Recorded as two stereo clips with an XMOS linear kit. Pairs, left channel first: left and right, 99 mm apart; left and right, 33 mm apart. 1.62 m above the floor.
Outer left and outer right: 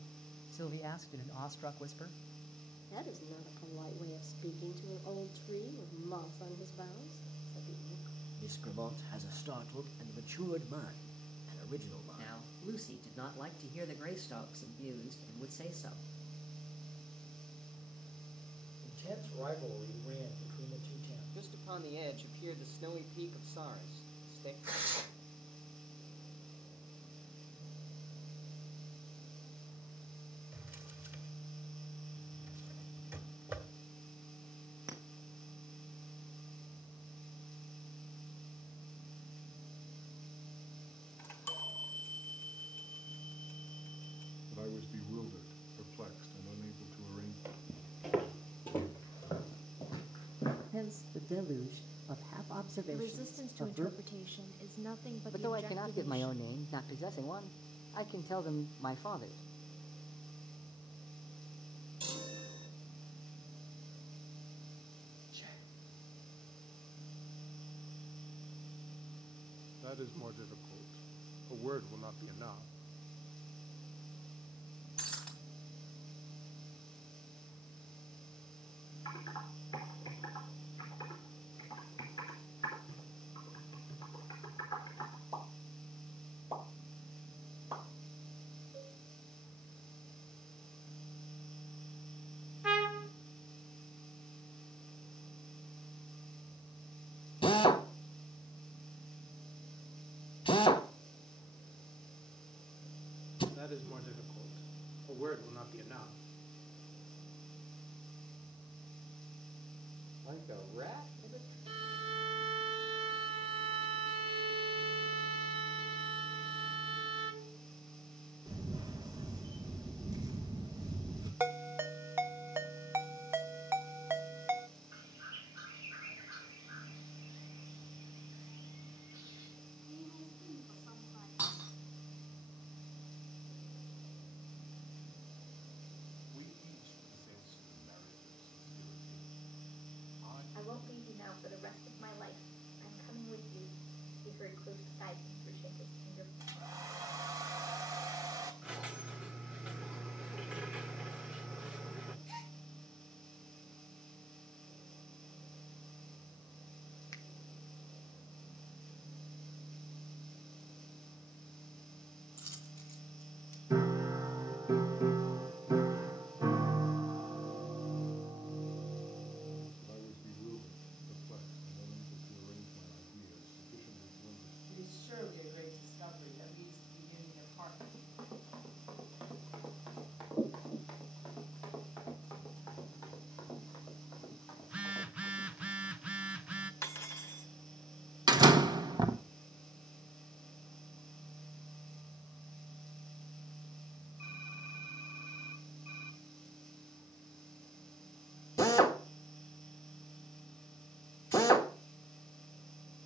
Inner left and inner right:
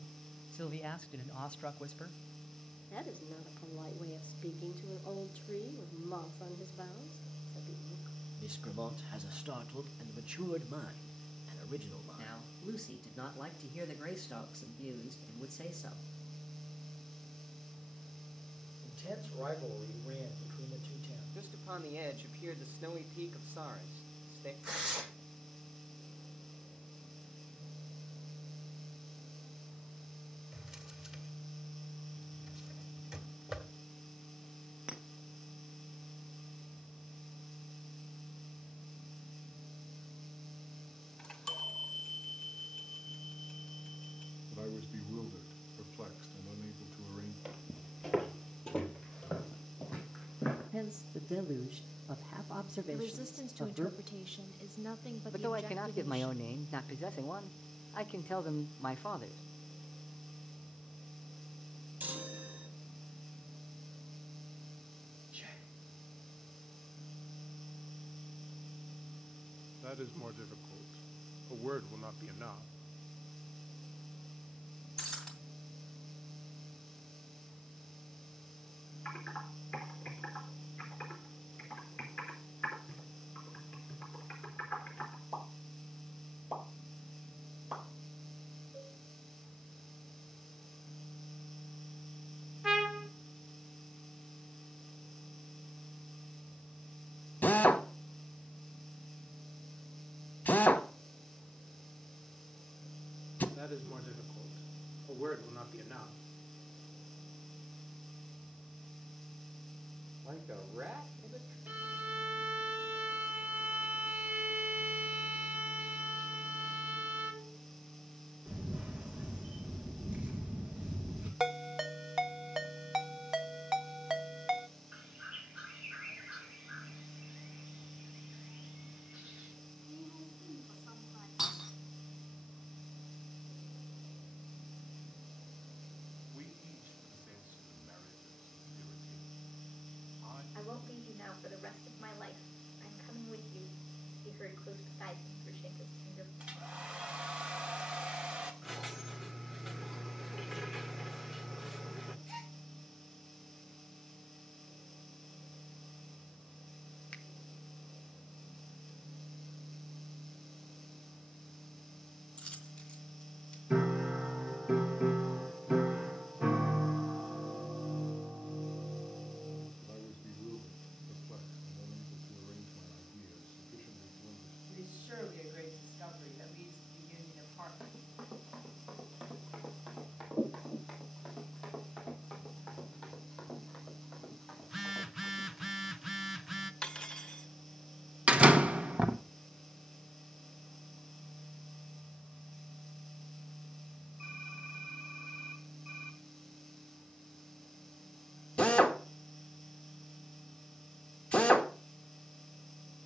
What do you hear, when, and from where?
0.5 s a man speaking: 35° left (ahead or behind), 0.6 m
2.9 s a woman speaking: 45° left (ahead or behind), 1.2 m
8.4 s a man speaking: 30° right (ahead or behind), 1.3 m
12.2 s a man speaking: 10° left (ahead or behind), 1.2 m
18.8 s a man speaking: 20° right (ahead or behind), 5.5 m
21.4 s a man speaking: 75° right (ahead or behind), 1.2 m
24.6 s tearing paper: 20° right (ahead or behind), 6 m
30.5 s a drawer: 20° right (ahead or behind), 1.5 m
34.9 s a clink: 35° right (ahead or behind), 1.3 m
41.2 s a chime: 25° left (ahead or behind), 1.1 m
44.5 s a man speaking: 20° right (ahead or behind), 2.0 m
47.5 s footsteps: 25° right (ahead or behind), 1.7 m; by 50.6 s 45° left (ahead or behind), 4 m
50.7 s a man speaking: 30° right (ahead or behind), 0.7 m
52.9 s a woman speaking: 20° right (ahead or behind), 1.2 m
55.3 s a man speaking: 45° left (ahead or behind), 0.6 m
62.0 s a chime: 65° right (ahead or behind), 2 m
65.3 s whispering: 45° right (ahead or behind), 1.2 m
69.8 s a woman speaking: 50° right (ahead or behind), 0.5 m
75.0 s breaking glass: 10° left (ahead or behind), 2.5 m
79.0 s typing on a keyboard: 50° left (ahead or behind), 4 m
85.3 s a pop: 25° right (ahead or behind), 5 m
88.7 s a cowbell: 30° right (ahead or behind), 2 m
92.6 s a trumpet: 10° right (ahead or behind), 1.2 m
97.4 s a drill: 65° left (ahead or behind), 1.1 m
103.5 s a woman speaking: 5° right (ahead or behind), 3 m
110.2 s a man speaking: 80° right, 1.5 m
111.7 s a violin: 80° right, 1.2 m
118.5 s a camera shutter: 40° right (ahead or behind), 1.8 m
121.4 s a ringtone: 25° right (ahead or behind), 0.8 m
124.9 s a bird: 40° right (ahead or behind), 3.5 m
129.9 s a woman speaking: 5° right (ahead or behind), 8.5 m
131.4 s breaking glass: 20° right (ahead or behind), 2 m
136.3 s a man speaking: 65° right (ahead or behind), 2.5 m
140.5 s a woman speaking: 25° left (ahead or behind), 6 m
146.4 s a hair dryer: 40° right (ahead or behind), 1.5 m
148.6 s a squeak: 10° right (ahead or behind), 1.0 m
152.3 s a gasp: 5° left (ahead or behind), 2 m
157.1 s a finger snap: 35° left (ahead or behind), 0.7 m
162.4 s a dropped coin: 30° left (ahead or behind), 2.5 m
163.7 s a piano: 40° right (ahead or behind), 1.1 m
169.8 s a man speaking: 30° left (ahead or behind), 2 m
174.7 s a woman speaking: 50° right (ahead or behind), 5 m
177.8 s running footsteps: 25° right (ahead or behind), 3 m; by 185.6 s 45° left (ahead or behind), 4 m
184.6 s a phone buzzing: 15° right (ahead or behind), 0.6 m
186.8 s cutlery clinking: 25° left (ahead or behind), 0.9 m
188.3 s a door slam: 50° right (ahead or behind), 0.9 m
194.2 s typing on a keyboard: 10° right (ahead or behind), 3 m
198.6 s a drill: 35° left (ahead or behind), 1.5 m